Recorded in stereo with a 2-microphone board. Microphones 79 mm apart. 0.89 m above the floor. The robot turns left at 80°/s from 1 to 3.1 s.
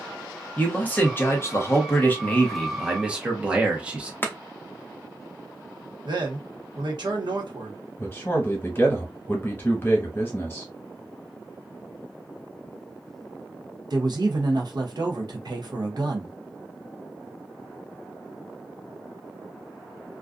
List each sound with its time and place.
0.6 s a man speaking: 140° left, 0.9 m; by 4.1 s 30° right, 0.9 m
4.2 s chopping: 25° left (ahead or behind), 0.5 m
6.0 s a man speaking: 70° right (ahead or behind), 1.0 m
8.0 s a man speaking: 25° left (ahead or behind), 1.1 m
13.9 s a man speaking: 60° right (ahead or behind), 0.7 m